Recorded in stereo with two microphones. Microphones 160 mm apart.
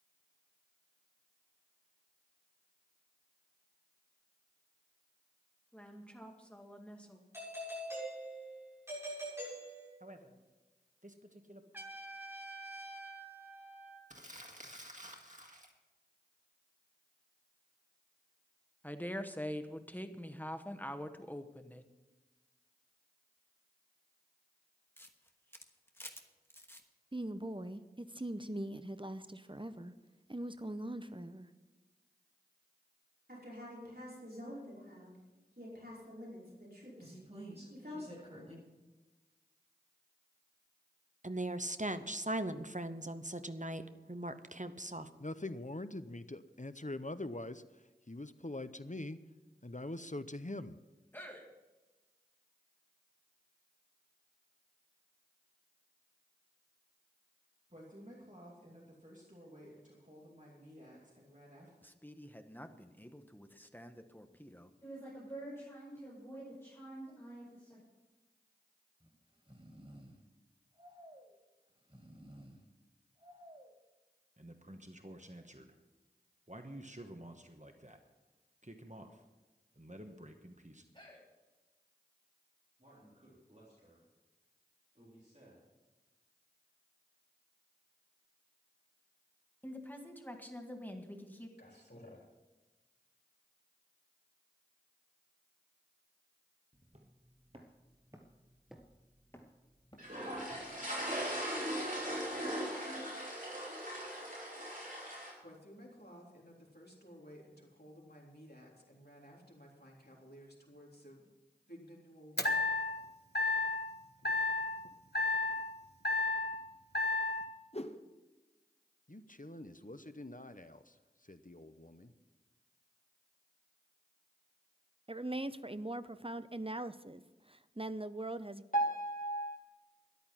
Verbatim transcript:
Lamb chops a la Nissel. However, this particular I dare say it would take me half an hour to open it. Being a boy, it seemed to me it had lasted forever, and was going on forever. After having passed the zone of the crowd, he had passed the limits of the troops. As he please, he, felt... he said curtly. And they are stanch, silent friends on such a night, remarked Kemp softly. Nothing warranted me to answer him otherwise. He was polite to me, and I was so to him. Hey! Pointing my cloth in at the first doorway and took hold of my meat axe and ran after. Speedy had not been able to withstand the torpedo. It was like a bird trying to avoid the charmed eye of the sun. And the prince's horse answered, "Why do you serve a monster like that? Kick him off, and let him break in pieces." Martin could have blessed her, though he said, "In the present direction of the wind we could hear..." I threw my cloth in at the first doorway and took hold of my meat axe and ran after my fine cavaliers towards the Vignanual. "You chillin' as wuzzard and night owls," said the old woman. It remains for a more profound analysis than the world has...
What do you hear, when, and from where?
5.7 s a woman speaking: 5° left (ahead or behind), 2 m
7.3 s a doorbell: 15° right (ahead or behind), 7.5 m
10.0 s a man speaking: 50° right (ahead or behind), 1.4 m
11.7 s a trumpet: 10° right (ahead or behind), 1.7 m
14.1 s crumpling: 45° right (ahead or behind), 1.8 m
18.8 s a woman speaking: 10° left (ahead or behind), 1.0 m
25.0 s a camera shutter: 15° left (ahead or behind), 1.2 m
27.1 s a woman speaking: 30° right (ahead or behind), 0.6 m
33.3 s a woman speaking: 70° right (ahead or behind), 5.5 m
37.0 s a woman speaking: 40° right (ahead or behind), 8 m
41.2 s a woman speaking: 45° right (ahead or behind), 0.8 m
45.2 s a man speaking: 50° left (ahead or behind), 0.6 m
51.1 s a man speaking: 10° left (ahead or behind), 2.5 m
57.7 s a woman speaking: 50° right (ahead or behind), 2.5 m
61.8 s a man speaking: 10° left (ahead or behind), 1.0 m
64.8 s a woman speaking: 15° left (ahead or behind), 6 m
69.0 s snoring: 30° right (ahead or behind), 1.7 m
74.4 s a man speaking: 45° right (ahead or behind), 1.0 m
80.9 s a man speaking: 30° left (ahead or behind), 5.5 m
82.8 s a man speaking: 45° right (ahead or behind), 3.5 m
89.6 s a woman speaking: 10° left (ahead or behind), 1.8 m
91.6 s a man speaking: 80° left, 4.5 m
96.7 s footsteps: 45° right (ahead or behind), 2.5 m; by 100.8 s 40° left (ahead or behind), 3 m
100.0 s a toilet flushing: 55° right (ahead or behind), 5 m
105.4 s a woman speaking: 70° left (ahead or behind), 3.5 m
112.4 s a chime: 75° left (ahead or behind), 1.4 m
117.7 s a whoosh: 40° left (ahead or behind), 0.8 m
119.1 s a man speaking: 55° left (ahead or behind), 0.8 m
125.1 s a woman speaking: 35° right (ahead or behind), 0.5 m
128.7 s a piano: 55° left (ahead or behind), 1.8 m